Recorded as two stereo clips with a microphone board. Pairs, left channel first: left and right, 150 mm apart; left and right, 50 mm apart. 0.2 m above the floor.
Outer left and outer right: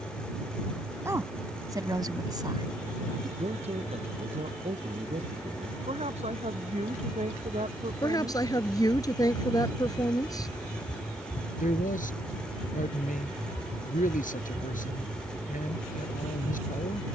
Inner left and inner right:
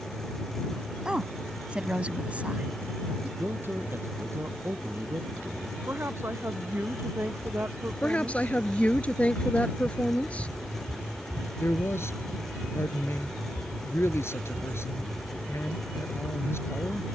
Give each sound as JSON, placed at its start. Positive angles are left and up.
{"t": 1.1, "sound": "a woman speaking", "side_deg": -20}
{"t": 3.4, "sound": "a man speaking", "side_deg": -45}
{"t": 5.9, "sound": "a woman speaking", "side_deg": -45}
{"t": 8.0, "sound": "a woman speaking", "side_deg": 25}
{"t": 11.6, "sound": "a man speaking", "side_deg": 60}